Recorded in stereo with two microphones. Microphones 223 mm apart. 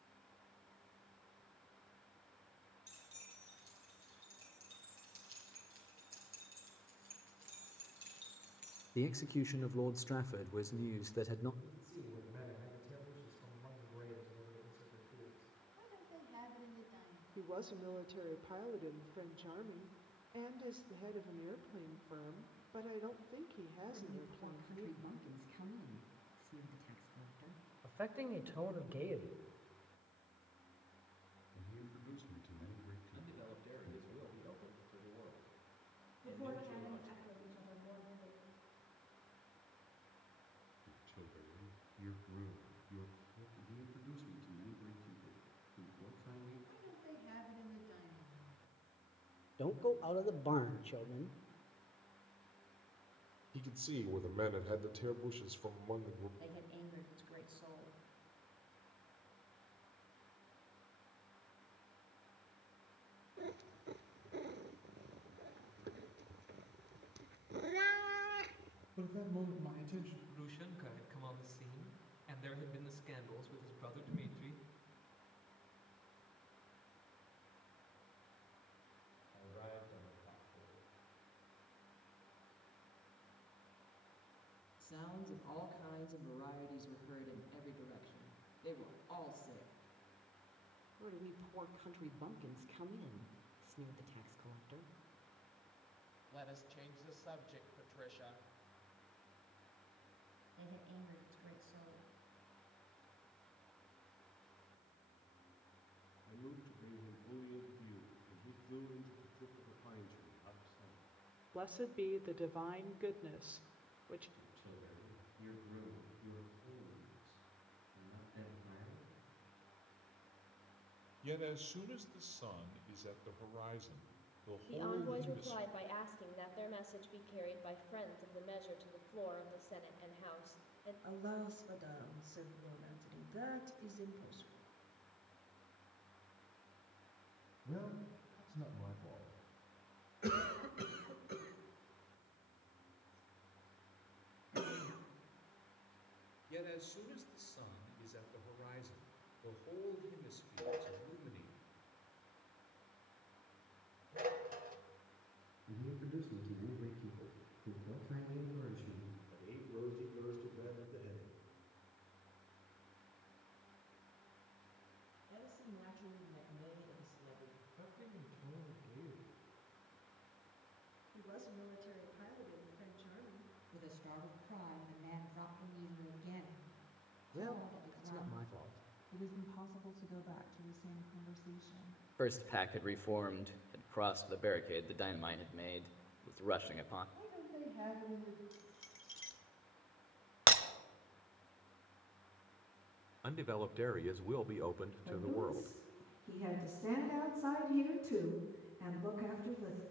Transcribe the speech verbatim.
The execution of Lord Strafford was news that had not... You can see where the Manningite Templars was among the greatest of the Pacific fleets. Why don't they have it in the dining room? He was a military pilot in the French Army and is the head of an airplane firm, but I don't think he has an airplane fleet. Monkeys come in, sneered the tax collector, affecting a tone of gaiety. And he introduced me to many great people. Undeveloped areas will be open to the world. The four cannons echoed each other more vividly. Tilbury, your brewer, your cook, he introduced me to many great people who work highly. Why don't they have it in the dining room? Don't go out of the barn, children. He could see where the men had had to tear bushes from among the group. They had angered his great soul. But at that moment, my attention... Grushenka had come on the scene, and there had been the scandals with his brother Dmitri. I arrived on the foxhole. Sounds of all kinds of varieties were heard in every direction. They were all sick. Where do we poor country bumpkins come in? Sneered the tax collector. Let us change the subject, Patricia. They had angered his great soul. I moved to bring him only into view, and he flew into the thick of a pine tree out of sight. Blessed be the divine goodness, which... Tilbury, your brew, your holiness, are not then married? Yet as soon as the sun is at the horizon, the, the envoys replied by asking that their message be carried by friends of the measure to the floor of the Senate and House. And alas, madame, said Lord Antony, that is impossible. Well, that's not my fault. Yet as soon as the sun is at the horizon, the whole hemisphere is illuminated. And he introduced me to many great people, who quite kindly encouraged me, but ate rosy roasted bread at the head. Edison naturally made of a celebrity, affecting a tone of gaiety. He was a military pilot in the French Army. With a startled cry, the man dropped the needle again. Well, that's not my fault. It is impossible to go back to the same conversation. First Pack had reformed, had crossed the barricade the dynamite had made, was rushing upon. Why don't they have it in the... Undeveloped areas will be opened to the world. He had to stand outside here, too, and look after the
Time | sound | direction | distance
2.9 | keys jangling | 85° right | 7.5 m
8.9 | a man speaking | 15° left (ahead or behind) | 0.8 m
11.6 | a man speaking | 10° right (ahead or behind) | 4 m
15.8 | a woman speaking | 20° right (ahead or behind) | 3.5 m
17.4 | a woman speaking | 20° right (ahead or behind) | 1.2 m
23.9 | a woman speaking | 45° right (ahead or behind) | 3 m
27.8 | a man speaking | 10° right (ahead or behind) | 1.6 m
31.5 | a man speaking | 55° left (ahead or behind) | 1.7 m
33.1 | a man speaking | 35° right (ahead or behind) | 5 m
36.2 | a woman speaking | 10° right (ahead or behind) | 4.5 m
40.9 | a man speaking | 55° right (ahead or behind) | 2.5 m
43.6 | a man speaking | centre (ahead or behind) | 5 m
46.7 | a woman speaking | 70° right (ahead or behind) | 4.5 m
49.6 | a man speaking | 25° left (ahead or behind) | 0.9 m
53.5 | a man speaking | 25° right (ahead or behind) | 1.3 m
56.4 | a woman speaking | 20° right (ahead or behind) | 2.5 m
63.4 | a cat meowing | 50° right (ahead or behind) | 0.6 m
69.0 | a man speaking | 40° right (ahead or behind) | 6.5 m
70.3 | a man speaking | 5° left (ahead or behind) | 3.5 m
74.1 | a thud | 50° right (ahead or behind) | 3.5 m
79.3 | a man speaking | 30° left (ahead or behind) | 6 m
84.8 | a woman speaking | 20° left (ahead or behind) | 4 m
91.0 | a woman speaking | 30° right (ahead or behind) | 1.3 m
96.3 | a woman speaking | centre (ahead or behind) | 3 m
100.6 | a woman speaking | 70° right (ahead or behind) | 2 m
106.3 | a man speaking | 20° left (ahead or behind) | 3.5 m
111.5 | a woman speaking | 5° right (ahead or behind) | 1.1 m
114.4 | a man speaking | 70° right (ahead or behind) | 9 m
121.2 | a man speaking | 30° right (ahead or behind) | 1.5 m
124.7 | a woman speaking | 25° left (ahead or behind) | 1.6 m
131.0 | a woman speaking | 55° right (ahead or behind) | 2.5 m
137.7 | a man speaking | 5° left (ahead or behind) | 3.5 m
140.2 | a cough | 45° right (ahead or behind) | 2.5 m
146.5 | a man speaking | 50° left (ahead or behind) | 1.9 m
150.6 | dishes clattering | 40° right (ahead or behind) | 1.4 m
155.7 | a man speaking | 70° right (ahead or behind) | 4.5 m
159.3 | a man speaking | 35° right (ahead or behind) | 10 m
165.3 | a woman speaking | 60° right (ahead or behind) | 5.5 m
167.6 | a man speaking | 45° right (ahead or behind) | 3.5 m
171.1 | a woman speaking | 60° right (ahead or behind) | 5 m
173.7 | a woman speaking | 45° right (ahead or behind) | 3 m
177.3 | a man speaking | 15° right (ahead or behind) | 1.4 m
179.1 | a woman speaking | 15° left (ahead or behind) | 2.5 m
182.2 | a man speaking | 10° left (ahead or behind) | 0.8 m
187.2 | a woman speaking | 25° right (ahead or behind) | 3.5 m
188.5 | keys jangling | 70° left (ahead or behind) | 1.7 m
190.5 | breaking glass | 70° right (ahead or behind) | 1.0 m
193.2 | a man speaking | 10° right (ahead or behind) | 0.9 m
195.1 | a woman speaking | 10° right (ahead or behind) | 4 m